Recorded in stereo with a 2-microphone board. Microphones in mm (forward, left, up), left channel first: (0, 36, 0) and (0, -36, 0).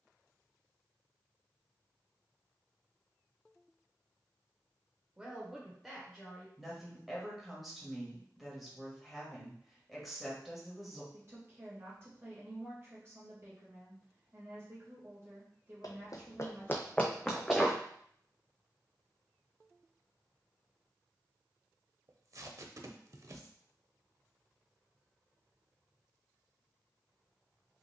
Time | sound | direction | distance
5.2 | a woman speaking | 15° right (ahead or behind) | 1.1 m
6.6 | a woman speaking | centre (ahead or behind) | 1.2 m
11.1 | a woman speaking | 40° right (ahead or behind) | 1.8 m
15.8 | running footsteps | 65° left (ahead or behind) | 0.8 m
22.1 | tape being pulled | 50° right (ahead or behind) | 0.6 m